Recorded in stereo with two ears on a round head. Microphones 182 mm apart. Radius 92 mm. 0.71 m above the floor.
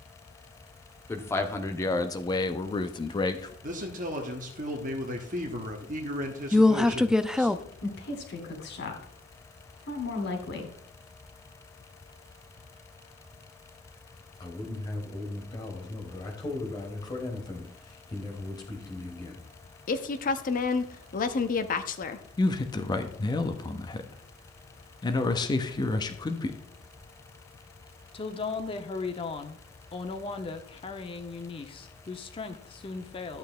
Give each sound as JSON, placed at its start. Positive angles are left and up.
{"t": 1.1, "sound": "a man speaking", "side_deg": 10, "distance_m": 1.7}
{"t": 3.6, "sound": "a man speaking", "side_deg": -40, "distance_m": 1.3}
{"t": 6.5, "sound": "a woman speaking", "side_deg": 0, "distance_m": 0.5}
{"t": 7.8, "sound": "a woman speaking", "side_deg": 55, "distance_m": 2.5}
{"t": 14.4, "sound": "a man speaking", "side_deg": 20, "distance_m": 3.0}
{"t": 19.9, "sound": "a woman speaking", "side_deg": 40, "distance_m": 0.9}
{"t": 22.4, "sound": "a man speaking", "side_deg": 20, "distance_m": 1.0}
{"t": 28.1, "sound": "a woman speaking", "side_deg": 25, "distance_m": 1.1}